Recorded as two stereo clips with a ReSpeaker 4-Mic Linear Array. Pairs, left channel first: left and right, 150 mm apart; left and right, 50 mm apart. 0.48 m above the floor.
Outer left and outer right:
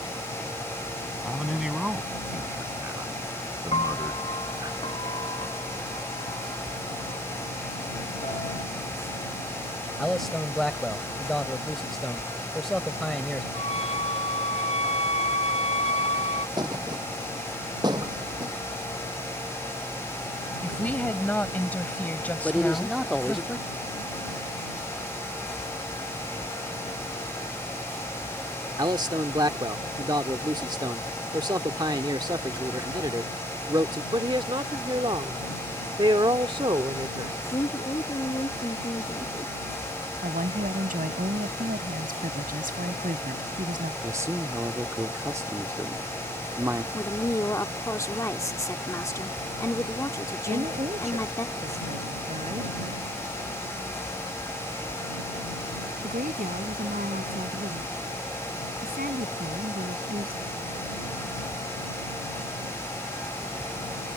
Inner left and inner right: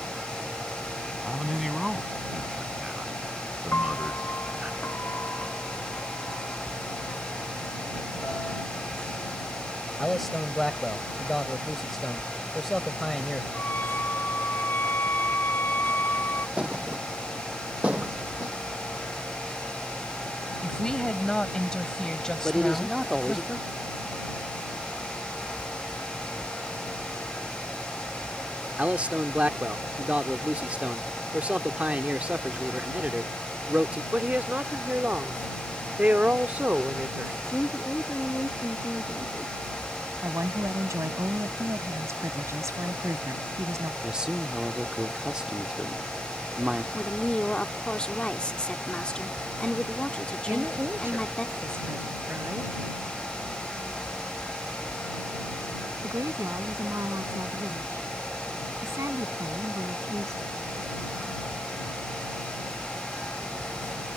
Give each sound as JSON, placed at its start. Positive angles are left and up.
{"t": 1.2, "sound": "a man speaking", "side_deg": 0}
{"t": 3.7, "sound": "a piano", "side_deg": 40}
{"t": 10.0, "sound": "a man speaking", "side_deg": 0}
{"t": 13.5, "sound": "a violin", "side_deg": 45}
{"t": 16.6, "sound": "a thud", "side_deg": -30}
{"t": 20.6, "sound": "a woman speaking", "side_deg": 10}
{"t": 22.4, "sound": "a man speaking", "side_deg": 0}
{"t": 28.8, "sound": "a man speaking", "side_deg": -30}
{"t": 34.1, "sound": "a woman speaking", "side_deg": -35}
{"t": 37.5, "sound": "a woman speaking", "side_deg": 30}
{"t": 40.2, "sound": "a woman speaking", "side_deg": -70}
{"t": 44.0, "sound": "a man speaking", "side_deg": -20}
{"t": 46.9, "sound": "a woman speaking", "side_deg": 20}
{"t": 50.5, "sound": "a woman speaking", "side_deg": -50}
{"t": 56.0, "sound": "a woman speaking", "side_deg": -75}